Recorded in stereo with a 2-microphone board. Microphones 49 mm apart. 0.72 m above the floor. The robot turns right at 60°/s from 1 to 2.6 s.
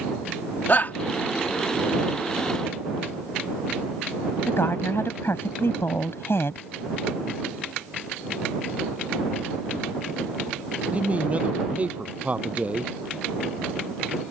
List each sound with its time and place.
0.7 s a shout: 45° left (ahead or behind)
4.5 s a woman speaking: 70° left (ahead or behind)
10.9 s a man speaking: 35° right (ahead or behind)